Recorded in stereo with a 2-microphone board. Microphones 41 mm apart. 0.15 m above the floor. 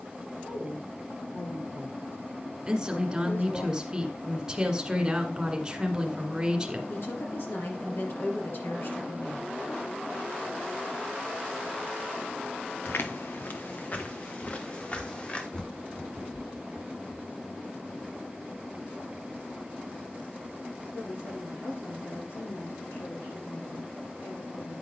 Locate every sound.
0.4 s a woman speaking: 60° left (ahead or behind), 6.5 m
2.7 s a woman speaking: 15° right (ahead or behind), 1.9 m
6.9 s a woman speaking: 65° left (ahead or behind), 3.5 m
12.8 s footsteps: 60° left (ahead or behind), 0.9 m; by 15.4 s 30° left (ahead or behind), 2 m
15.5 s a bird: 25° left (ahead or behind), 1.0 m
20.9 s a woman speaking: 75° left (ahead or behind), 6.5 m